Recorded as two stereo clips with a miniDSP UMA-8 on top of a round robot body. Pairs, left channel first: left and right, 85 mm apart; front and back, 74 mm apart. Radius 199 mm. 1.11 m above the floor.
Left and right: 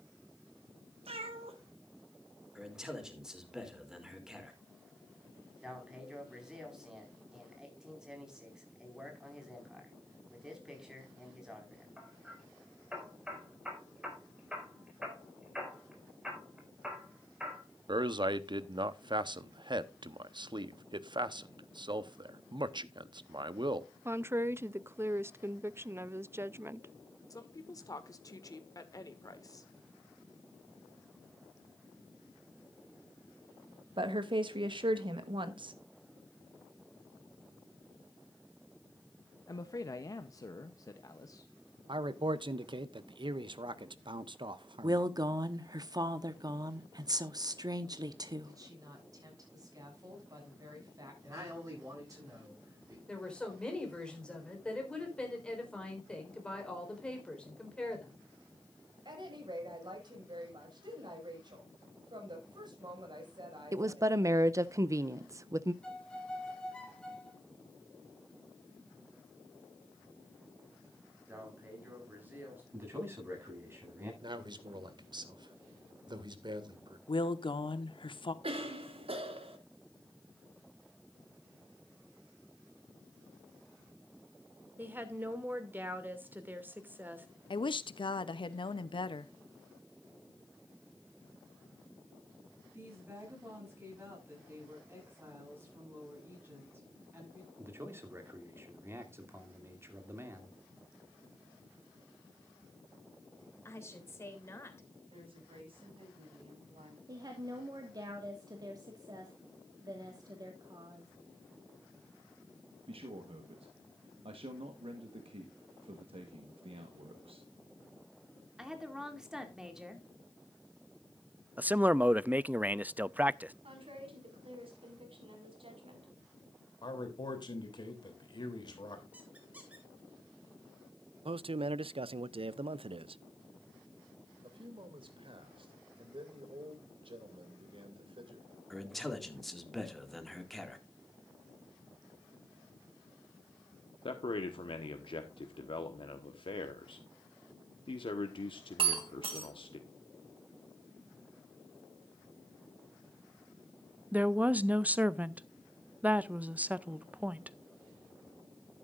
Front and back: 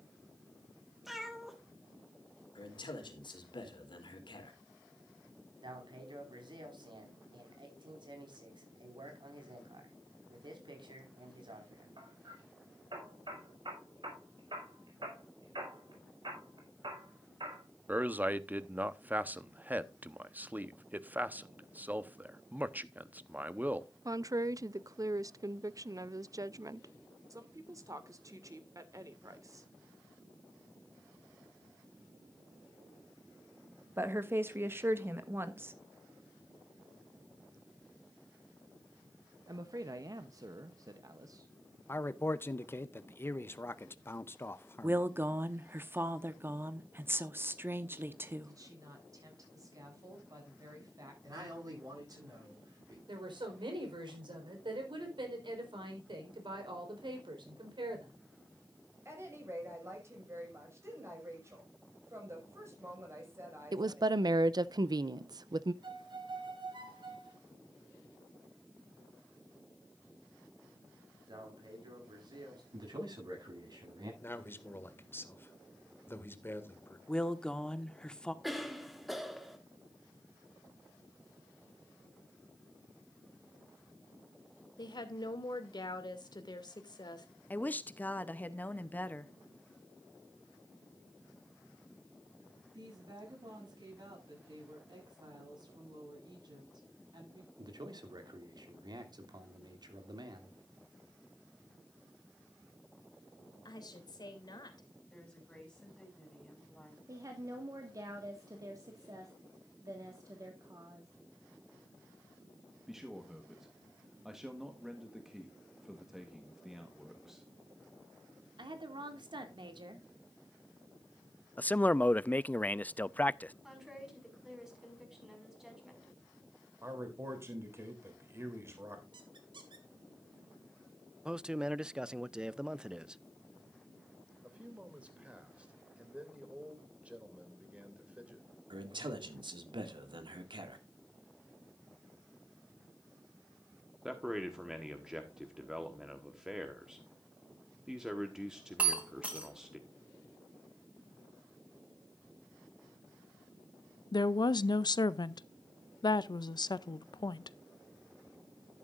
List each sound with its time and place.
1.1 s a cat meowing: 90° right, 1.4 m
2.5 s a man speaking: 5° right, 3 m
5.6 s a man speaking: 170° right, 5 m
12.0 s hammering: 170° right, 5.5 m
17.9 s a man speaking: 115° right, 1.0 m
24.1 s a woman speaking: 145° right, 0.7 m
27.3 s a woman speaking: 140° left, 1.9 m
34.0 s a woman speaking: 120° right, 1.3 m
39.5 s a man speaking: 140° left, 0.9 m
41.9 s a man speaking: 60° right, 0.7 m
44.8 s a woman speaking: 125° right, 1.0 m
48.4 s a woman speaking: 140° right, 7 m
51.2 s a man speaking: 145° right, 8.5 m
53.1 s a woman speaking: 170° left, 4 m
59.0 s a woman speaking: 125° right, 5.5 m
63.7 s a woman speaking: 145° right, 0.5 m
65.8 s a violin: 170° left, 2.5 m
71.3 s a man speaking: 160° right, 5 m
72.7 s a man speaking: 155° right, 8 m
74.2 s a man speaking: 60° right, 2 m
77.1 s a woman speaking: 80° left, 1.4 m
78.4 s a cough: 90° right, 2.5 m
84.8 s a woman speaking: 20° right, 2.5 m
87.5 s a woman speaking: 70° left, 0.8 m
92.7 s a woman speaking: 155° right, 9 m
97.6 s a man speaking: 150° right, 2.5 m
103.7 s a woman speaking: 30° left, 3 m
105.1 s a woman speaking: 75° right, 6.5 m
107.1 s a woman speaking: 135° right, 1.9 m
112.9 s a man speaking: 95° right, 1.4 m
118.6 s a woman speaking: 175° right, 2.5 m
121.6 s a man speaking: 40° right, 0.6 m
123.6 s a woman speaking: 95° right, 5.5 m
126.8 s a man speaking: 125° left, 3 m
129.1 s a squeak: 165° right, 1.9 m
131.2 s a man speaking: 100° right, 0.5 m
134.4 s a man speaking: 105° right, 2.5 m
138.7 s a man speaking: straight behind, 2 m
144.1 s a man speaking: 100° left, 1.3 m
148.8 s breaking glass: 105° right, 2 m
154.1 s a woman speaking: 15° right, 0.6 m